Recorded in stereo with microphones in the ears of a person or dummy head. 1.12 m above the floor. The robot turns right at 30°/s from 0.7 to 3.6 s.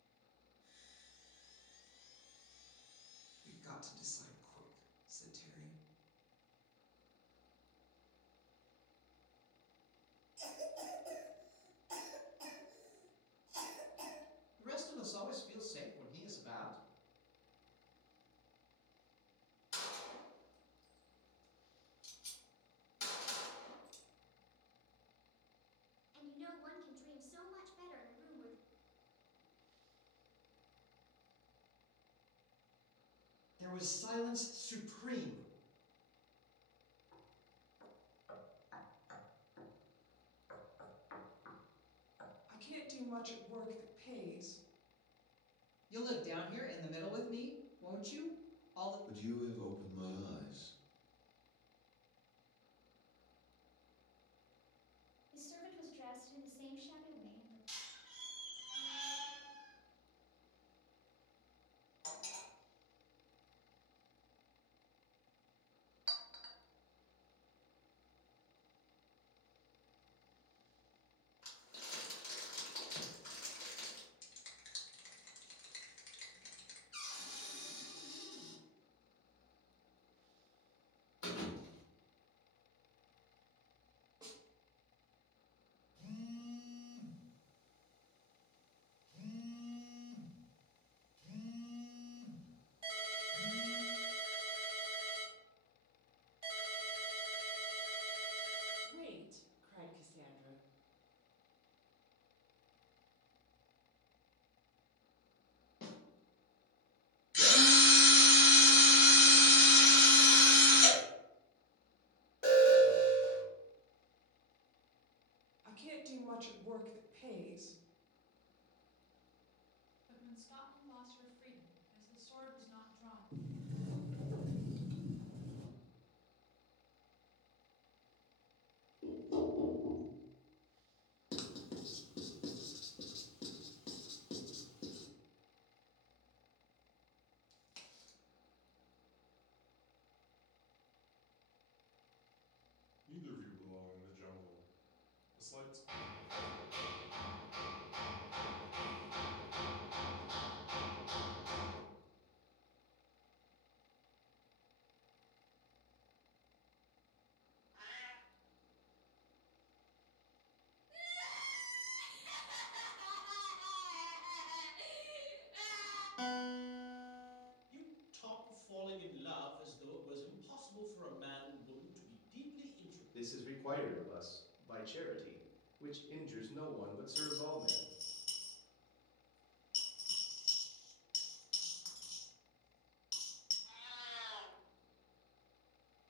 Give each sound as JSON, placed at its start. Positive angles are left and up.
{"t": 3.4, "sound": "a woman speaking", "side_deg": 60, "distance_m": 1.3}
{"t": 10.4, "sound": "a cough", "side_deg": -10, "distance_m": 0.7}
{"t": 14.6, "sound": "a man speaking", "side_deg": 65, "distance_m": 1.4}
{"t": 19.7, "sound": "a gunshot", "side_deg": 60, "distance_m": 1.0}
{"t": 26.1, "sound": "a woman speaking", "side_deg": 5, "distance_m": 0.7}
{"t": 33.6, "sound": "a man speaking", "side_deg": 55, "distance_m": 1.4}
{"t": 37.1, "sound": "knocking", "side_deg": 60, "distance_m": 0.8}
{"t": 42.5, "sound": "a woman speaking", "side_deg": 75, "distance_m": 1.1}
{"t": 45.9, "sound": "a woman speaking", "side_deg": 80, "distance_m": 1.1}
{"t": 49.1, "sound": "a man speaking", "side_deg": 70, "distance_m": 1.2}
{"t": 55.3, "sound": "a woman speaking", "side_deg": 45, "distance_m": 1.1}
{"t": 57.7, "sound": "a squeak", "side_deg": -5, "distance_m": 0.5}
{"t": 62.0, "sound": "cutlery clinking", "side_deg": 65, "distance_m": 1.2}
{"t": 66.1, "sound": "a clink", "side_deg": -10, "distance_m": 0.6}
{"t": 71.4, "sound": "crumpling", "side_deg": 45, "distance_m": 1.1}
{"t": 74.2, "sound": "a finger snap", "side_deg": 55, "distance_m": 0.9}
{"t": 76.9, "sound": "a cupboard door", "side_deg": 55, "distance_m": 1.0}
{"t": 81.2, "sound": "a thud", "side_deg": 65, "distance_m": 0.9}
{"t": 84.2, "sound": "a snare drum", "side_deg": -20, "distance_m": 0.6}
{"t": 86.0, "sound": "a phone buzzing", "side_deg": 5, "distance_m": 0.8}
{"t": 92.8, "sound": "a ringtone", "side_deg": -25, "distance_m": 0.6}
{"t": 98.9, "sound": "a woman speaking", "side_deg": -50, "distance_m": 0.6}
{"t": 105.8, "sound": "a snare drum", "side_deg": 50, "distance_m": 0.8}
{"t": 107.3, "sound": "a drill", "side_deg": 50, "distance_m": 1.4}
{"t": 112.4, "sound": "an alarm", "side_deg": 50, "distance_m": 1.3}
{"t": 115.6, "sound": "a woman speaking", "side_deg": -35, "distance_m": 0.7}
{"t": 120.1, "sound": "a woman speaking", "side_deg": 40, "distance_m": 1.2}
{"t": 123.3, "sound": "a sliding door", "side_deg": -45, "distance_m": 0.5}
{"t": 129.0, "sound": "knocking", "side_deg": 55, "distance_m": 0.9}
{"t": 131.3, "sound": "writing", "side_deg": 30, "distance_m": 0.5}
{"t": 137.5, "sound": "a crack", "side_deg": 75, "distance_m": 0.7}
{"t": 143.1, "sound": "a man speaking", "side_deg": 30, "distance_m": 0.6}
{"t": 145.9, "sound": "hammering", "side_deg": -5, "distance_m": 1.0}
{"t": 157.7, "sound": "a cat meowing", "side_deg": -20, "distance_m": 0.8}
{"t": 160.9, "sound": "crying", "side_deg": -25, "distance_m": 0.7}
{"t": 166.2, "sound": "a guitar", "side_deg": 65, "distance_m": 0.8}
{"t": 167.7, "sound": "a man speaking", "side_deg": 55, "distance_m": 1.4}
{"t": 173.1, "sound": "a man speaking", "side_deg": 25, "distance_m": 0.8}
{"t": 177.2, "sound": "a dropped coin", "side_deg": 60, "distance_m": 1.5}
{"t": 183.7, "sound": "a cat meowing", "side_deg": 30, "distance_m": 1.0}